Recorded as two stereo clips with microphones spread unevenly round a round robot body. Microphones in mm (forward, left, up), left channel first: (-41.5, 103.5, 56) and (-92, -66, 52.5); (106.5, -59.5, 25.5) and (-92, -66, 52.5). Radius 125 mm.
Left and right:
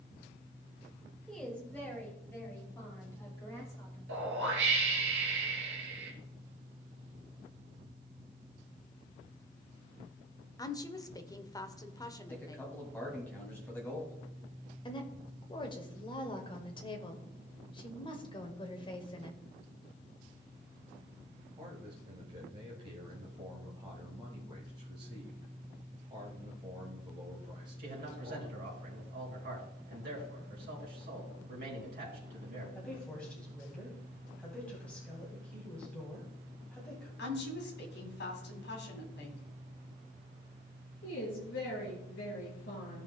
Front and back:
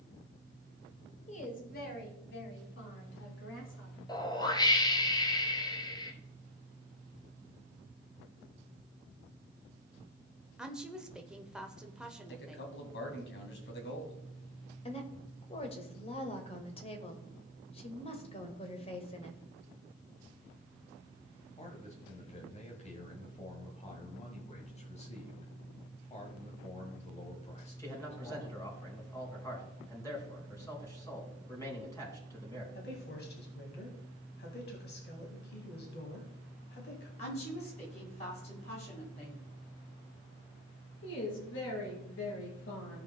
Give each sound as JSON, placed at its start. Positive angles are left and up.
{"t": 1.3, "sound": "a woman speaking", "azimuth_deg": -15, "distance_m": 1.8}
{"t": 4.1, "sound": "a whoosh", "azimuth_deg": -70, "distance_m": 1.6}
{"t": 10.6, "sound": "a woman speaking", "azimuth_deg": 80, "distance_m": 0.9}
{"t": 12.3, "sound": "a man speaking", "azimuth_deg": -5, "distance_m": 2.0}
{"t": 14.8, "sound": "a woman speaking", "azimuth_deg": 25, "distance_m": 1.3}
{"t": 21.6, "sound": "a man speaking", "azimuth_deg": -45, "distance_m": 1.5}
{"t": 27.8, "sound": "a man speaking", "azimuth_deg": -70, "distance_m": 3.5}
{"t": 32.8, "sound": "a woman speaking", "azimuth_deg": -10, "distance_m": 2.5}
{"t": 37.2, "sound": "a woman speaking", "azimuth_deg": 55, "distance_m": 2.5}
{"t": 41.0, "sound": "a woman speaking", "azimuth_deg": 25, "distance_m": 4.5}